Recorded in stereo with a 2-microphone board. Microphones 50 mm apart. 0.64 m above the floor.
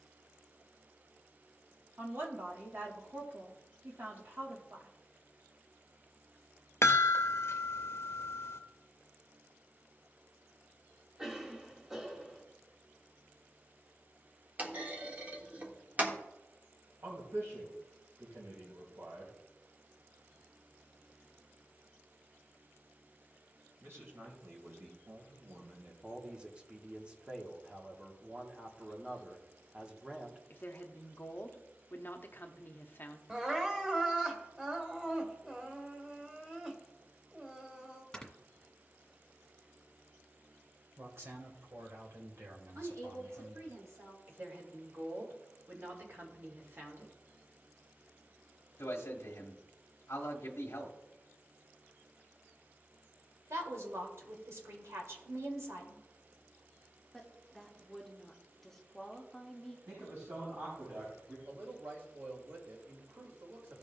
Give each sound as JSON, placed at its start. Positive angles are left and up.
{"t": 2.0, "sound": "a woman speaking", "side_deg": -45, "distance_m": 1.6}
{"t": 6.8, "sound": "a chime", "side_deg": 65, "distance_m": 0.6}
{"t": 11.2, "sound": "a cough", "side_deg": -10, "distance_m": 2.0}
{"t": 14.6, "sound": "a clunk", "side_deg": -30, "distance_m": 1.4}
{"t": 17.0, "sound": "a man speaking", "side_deg": -65, "distance_m": 3.0}
{"t": 23.8, "sound": "a man speaking", "side_deg": -55, "distance_m": 3.0}
{"t": 26.0, "sound": "a man speaking", "side_deg": -25, "distance_m": 1.5}
{"t": 30.5, "sound": "a woman speaking", "side_deg": 45, "distance_m": 1.0}
{"t": 33.3, "sound": "crying", "side_deg": -15, "distance_m": 2.0}
{"t": 38.1, "sound": "snoring", "side_deg": 15, "distance_m": 1.7}
{"t": 41.0, "sound": "a man speaking", "side_deg": -60, "distance_m": 2.0}
{"t": 42.8, "sound": "a woman speaking", "side_deg": -80, "distance_m": 3.5}
{"t": 44.3, "sound": "a woman speaking", "side_deg": -45, "distance_m": 2.5}
{"t": 48.8, "sound": "a man speaking", "side_deg": 60, "distance_m": 1.5}
{"t": 53.5, "sound": "a woman speaking", "side_deg": -65, "distance_m": 2.0}
{"t": 57.1, "sound": "a woman speaking", "side_deg": 5, "distance_m": 1.2}
{"t": 59.9, "sound": "a man speaking", "side_deg": -55, "distance_m": 4.5}
{"t": 61.5, "sound": "a man speaking", "side_deg": -40, "distance_m": 2.5}